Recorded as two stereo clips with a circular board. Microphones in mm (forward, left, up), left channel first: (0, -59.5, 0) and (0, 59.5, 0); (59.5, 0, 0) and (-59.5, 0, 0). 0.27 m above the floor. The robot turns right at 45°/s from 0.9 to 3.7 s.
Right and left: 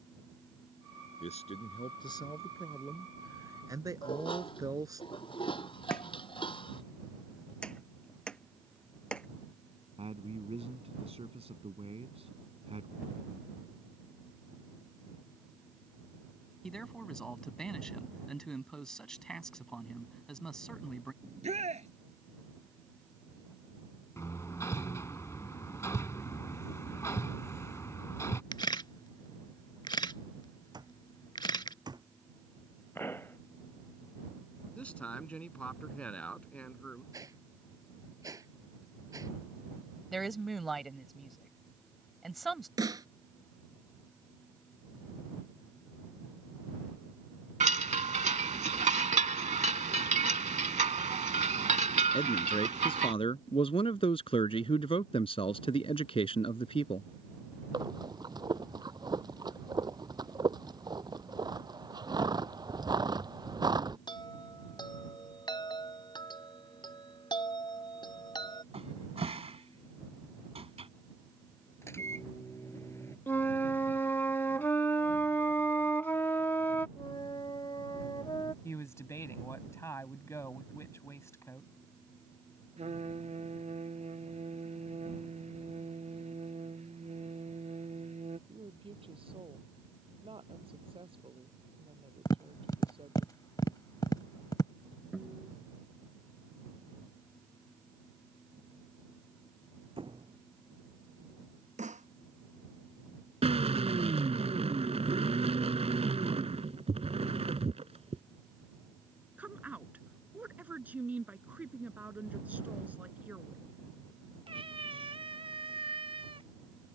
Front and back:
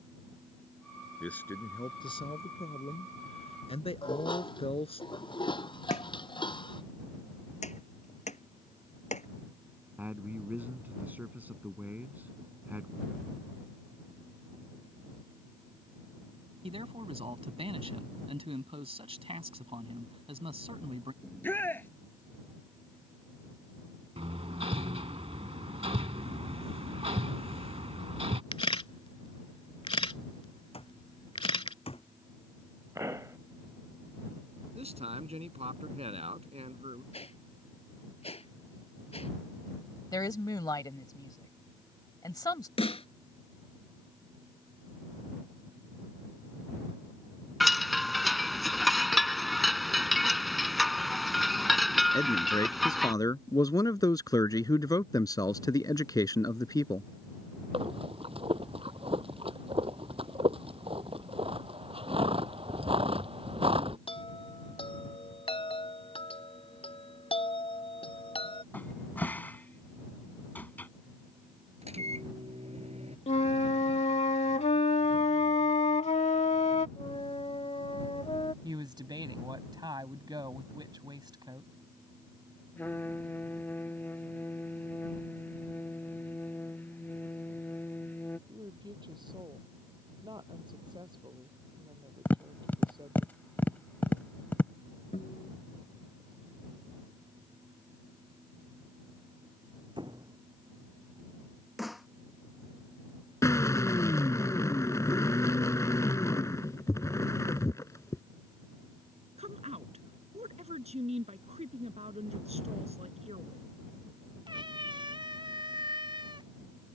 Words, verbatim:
This didn't help to solve the problem, and they all fell asleep. Had we risen to the surface of the waves, had we... He therefore resolved to banish him, and to impose such tasks upon him as must certainly bring... This time, Jenny popped her head out, and her... There is moonlight in this music, and some... Edmund Drake, his father, was one of those clergy who devote themselves to the education of the people. He was debating what tie would go with which waistcoat. He rebuked his soul, not unsuccessfully, and then they returned to the subject. Come out! Whatever do you mean by creeping about under the stalls like Hereward?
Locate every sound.
1.2 s a man speaking: 80° right; by 5.0 s 30° left
4.0 s dishes clattering: 45° right
5.9 s chopping: 10° right
10.0 s a man speaking: 105° left
16.6 s a man speaking: 175° right
21.2 s a shout: 75° left
24.2 s hammering: 155° right
28.5 s a camera shutter: 40° right
30.7 s an alarm clock: 35° left
33.0 s a pop: 145° right
34.8 s a man speaking: 170° right
37.1 s a whoosh: 30° left
40.1 s a woman speaking: straight ahead
42.8 s a snare drum: 35° left
47.6 s a chime: 90° left
52.1 s a man speaking: 55° right
57.7 s breathing: 145° left
64.1 s a chime: 40° right
68.7 s a cupboard door: 75° left
71.8 s a microwave: 160° right
73.3 s a flute: 20° right
77.0 s a flute: 40° right
78.6 s a man speaking: 145° right
82.8 s a trumpet: 75° left
88.5 s a woman speaking: 130° left
92.2 s tapping: 65° right
95.1 s a guitar: straight ahead
100.0 s a squeak: 130° left
101.8 s a snare drum: 90° left
103.4 s a drill: 65° left
109.4 s a woman speaking: 165° left
114.5 s a cat meowing: 130° left